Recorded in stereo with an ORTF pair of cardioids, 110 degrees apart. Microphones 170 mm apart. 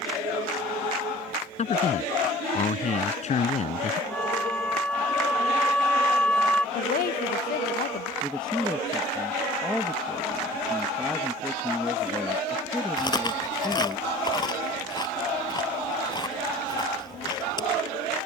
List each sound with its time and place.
1.6 s a man speaking: 40° left
4.1 s a flute: 5° left
6.8 s a woman speaking: 60° left
8.2 s a man speaking: 5° left
13.0 s chewing: 25° left